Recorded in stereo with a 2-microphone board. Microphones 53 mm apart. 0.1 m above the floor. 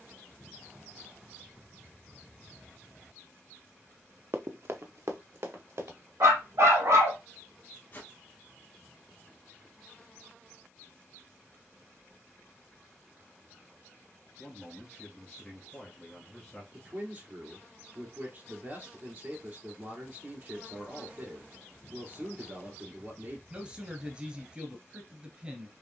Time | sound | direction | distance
4.3 | running footsteps | 45° right (ahead or behind) | 0.5 m
6.2 | a dog barking | 70° right (ahead or behind) | 1.4 m
7.9 | a whoosh | 35° left (ahead or behind) | 1.6 m
14.4 | a man speaking | 15° left (ahead or behind) | 1.3 m
16.7 | a man speaking | 40° right (ahead or behind) | 2 m
23.5 | a man speaking | 20° right (ahead or behind) | 1.4 m